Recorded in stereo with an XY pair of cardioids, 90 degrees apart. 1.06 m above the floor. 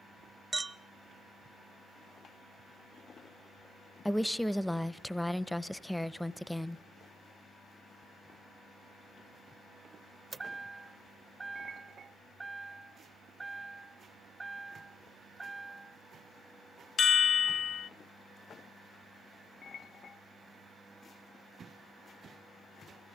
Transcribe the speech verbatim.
I wish she was alive to ride in Joss's carriage once again.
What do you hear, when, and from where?
0.5 s a clink: 20° right, 0.6 m
4.0 s a woman speaking: 5° left, 0.5 m
10.3 s a chime: 25° right, 0.5 m
17.0 s a chime: 55° left, 0.7 m